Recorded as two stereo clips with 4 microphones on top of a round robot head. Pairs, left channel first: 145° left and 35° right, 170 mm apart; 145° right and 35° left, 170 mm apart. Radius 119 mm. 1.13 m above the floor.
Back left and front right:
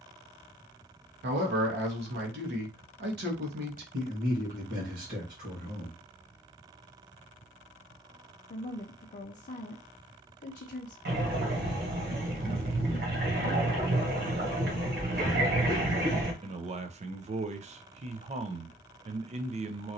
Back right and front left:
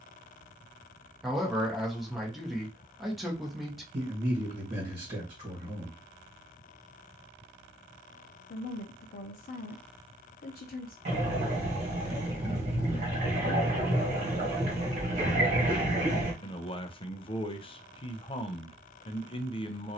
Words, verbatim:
However, as was my duty, I took with me t- He immediately bent his steps toward home. For a moment, the girl was silent. Then she turned. In a laughing voice, he hummed an Indian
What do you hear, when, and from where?
1.2 s a man speaking: 55° right, 1.3 m
3.9 s a man speaking: 20° right, 1.6 m
8.5 s a woman speaking: 175° right, 0.5 m
11.1 s breathing: 10° right, 1.4 m
16.4 s a man speaking: 85° right, 0.6 m